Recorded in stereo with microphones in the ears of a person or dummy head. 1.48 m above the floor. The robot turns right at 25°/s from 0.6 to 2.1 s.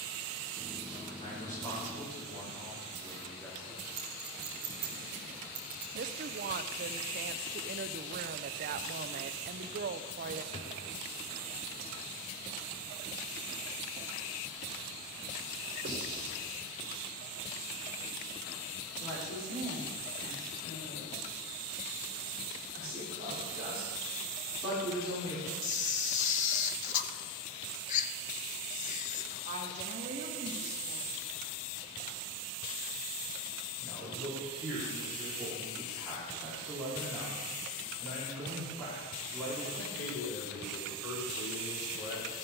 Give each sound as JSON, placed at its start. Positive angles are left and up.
{"t": 1.2, "sound": "a man speaking", "side_deg": 25, "distance_m": 5.0}
{"t": 4.0, "sound": "a clink", "side_deg": -10, "distance_m": 0.7}
{"t": 5.9, "sound": "a woman speaking", "side_deg": -35, "distance_m": 0.5}
{"t": 10.5, "sound": "a drawer", "side_deg": 25, "distance_m": 1.1}
{"t": 15.8, "sound": "writing", "side_deg": -35, "distance_m": 5.0}
{"t": 19.0, "sound": "a woman speaking", "side_deg": 75, "distance_m": 6.5}
{"t": 22.7, "sound": "a man speaking", "side_deg": -10, "distance_m": 4.5}
{"t": 25.6, "sound": "a camera shutter", "side_deg": 45, "distance_m": 0.9}
{"t": 29.4, "sound": "a woman speaking", "side_deg": -35, "distance_m": 2.0}
{"t": 33.8, "sound": "a man speaking", "side_deg": -5, "distance_m": 3.5}
{"t": 39.7, "sound": "a man speaking", "side_deg": 80, "distance_m": 5.5}